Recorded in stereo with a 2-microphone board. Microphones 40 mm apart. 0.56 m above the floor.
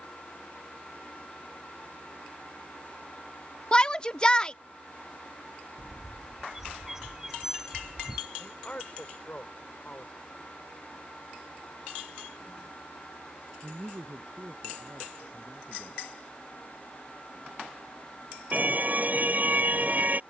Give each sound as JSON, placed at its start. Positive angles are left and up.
{"t": 3.7, "sound": "a shout", "side_deg": 20}
{"t": 5.8, "sound": "a bird", "side_deg": -10}
{"t": 8.4, "sound": "a man speaking", "side_deg": 35}
{"t": 13.6, "sound": "a man speaking", "side_deg": -80}
{"t": 18.5, "sound": "a car horn", "side_deg": -45}